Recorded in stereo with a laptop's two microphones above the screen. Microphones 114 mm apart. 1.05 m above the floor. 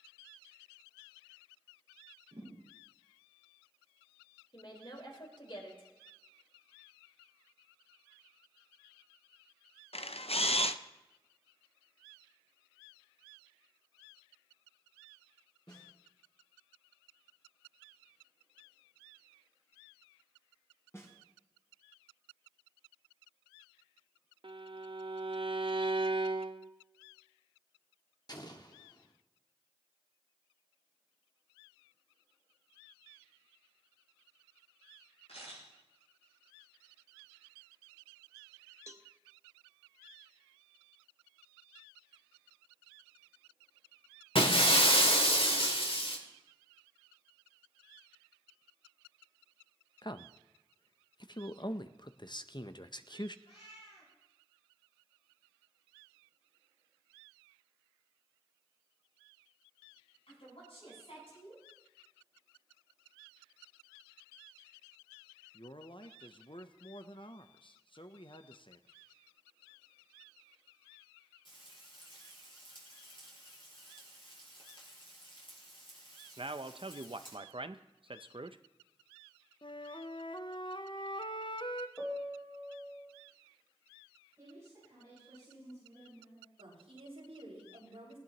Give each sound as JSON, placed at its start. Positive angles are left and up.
{"t": 2.3, "sound": "a thud", "side_deg": -40, "distance_m": 9.0}
{"t": 4.5, "sound": "a woman speaking", "side_deg": 50, "distance_m": 4.5}
{"t": 9.9, "sound": "a camera shutter", "side_deg": 70, "distance_m": 0.5}
{"t": 15.7, "sound": "a snare drum", "side_deg": 45, "distance_m": 6.0}
{"t": 20.9, "sound": "a snare drum", "side_deg": 25, "distance_m": 3.0}
{"t": 24.4, "sound": "a violin", "side_deg": -55, "distance_m": 0.6}
{"t": 28.3, "sound": "an explosion", "side_deg": 40, "distance_m": 1.3}
{"t": 35.3, "sound": "a camera shutter", "side_deg": 75, "distance_m": 9.0}
{"t": 38.9, "sound": "a cowbell", "side_deg": -25, "distance_m": 0.8}
{"t": 44.4, "sound": "breaking glass", "side_deg": 55, "distance_m": 1.4}
{"t": 50.0, "sound": "a man speaking", "side_deg": 45, "distance_m": 0.7}
{"t": 53.5, "sound": "a cat meowing", "side_deg": 65, "distance_m": 9.0}
{"t": 60.3, "sound": "a woman speaking", "side_deg": 65, "distance_m": 9.5}
{"t": 65.5, "sound": "a man speaking", "side_deg": 50, "distance_m": 0.7}
{"t": 71.5, "sound": "frying", "side_deg": 50, "distance_m": 5.0}
{"t": 76.4, "sound": "a man speaking", "side_deg": -55, "distance_m": 0.5}
{"t": 79.6, "sound": "a flute", "side_deg": 50, "distance_m": 0.7}
{"t": 82.0, "sound": "a piano", "side_deg": 25, "distance_m": 1.7}
{"t": 84.4, "sound": "a woman speaking", "side_deg": -30, "distance_m": 8.0}
{"t": 86.6, "sound": "a woman speaking", "side_deg": -65, "distance_m": 6.0}